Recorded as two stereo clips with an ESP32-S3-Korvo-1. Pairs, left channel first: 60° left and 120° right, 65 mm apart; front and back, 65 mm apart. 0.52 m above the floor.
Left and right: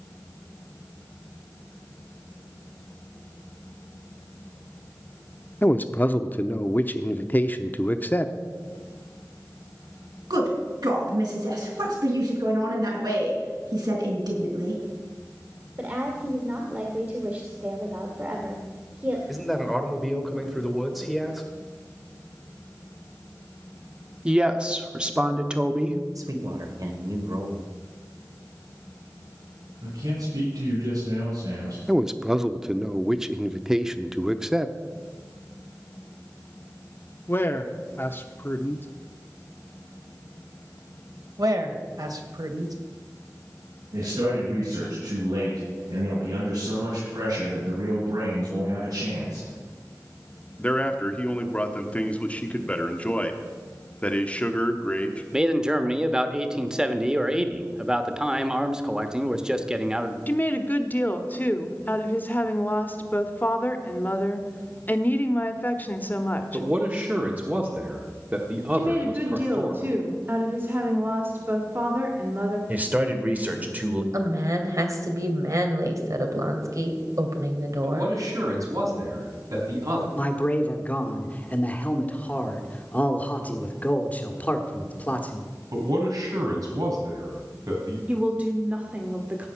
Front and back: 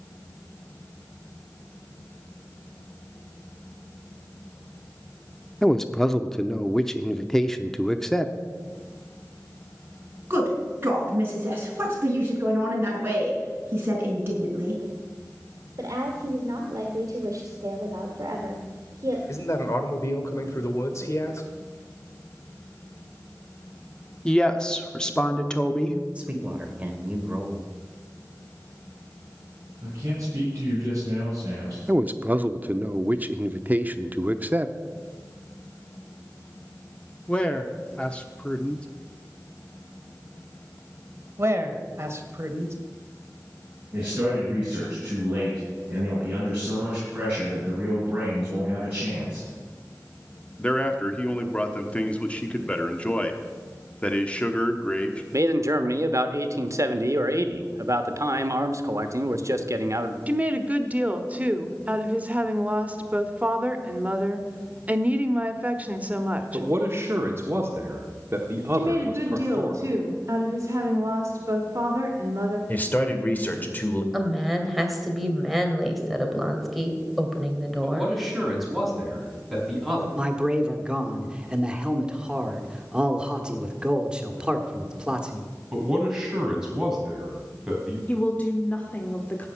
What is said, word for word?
I was puzzled to know which invitation to accept. Good God, Missus S., what's the use of going on in that way? He said indignantly. But as he was not likely to wish to stay without forever, he... Isn't that an automobile coming through the woods, he asked? Yes, responded Toby. Sweetwater and New Grove. I can't speak to you just now, Sam. I was puzzled to know which invitation to accept. Where? Asked Prudence. Where? Asked Prudence. They started research too late, and they'll be under so much pressure that the real brains won't have a chance. Thereafter, he only brought them things which he could better enjoy. That is, sugar, grapes. Made in Germany about eighteen seventy or eighty, about the time arms collecting was just getting out of... He made a good deal, too, out of his having lost both father and mother, and needing my affection so much. But what assurance was there that the other was performed? He made a good deal, too, out of his having lost both father and mother. They started research too... A man has to be manly, said Oblonsky, opening the door. But what assurance was there that the other... My brave are gone, and the helmet hard, all haughty with gold shall part from plotting. But what assurance was there that the... He will do nothing of the kind.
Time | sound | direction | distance
5.6 | a man speaking | 80° left | 0.7 m
10.3 | a woman speaking | 125° right | 5 m
15.8 | a woman speaking | 170° right | 2.0 m
19.3 | a man speaking | 30° right | 1.9 m
24.2 | a woman speaking | 65° right | 1.2 m
26.1 | a man speaking | 110° right | 2 m
29.8 | a man speaking | 140° right | 8 m
31.9 | a man speaking | 165° left | 0.7 m
37.3 | a man speaking | 60° left | 0.8 m
41.4 | a man speaking | 135° right | 2 m
43.9 | a man speaking | 120° right | 7 m
50.6 | a man speaking | 35° left | 1.1 m
55.3 | a man speaking | 160° left | 1.1 m
60.3 | a woman speaking | 115° left | 1.2 m
66.5 | a man speaking | 170° right | 1.2 m
68.7 | a woman speaking | 165° right | 1.9 m
72.7 | a man speaking | 60° right | 2.0 m
74.1 | a woman speaking | 90° right | 2.5 m
77.8 | a man speaking | 95° right | 5 m
80.2 | a man speaking | 110° left | 1.6 m
85.7 | a man speaking | 100° right | 4.5 m
88.1 | a woman speaking | 60° right | 1.3 m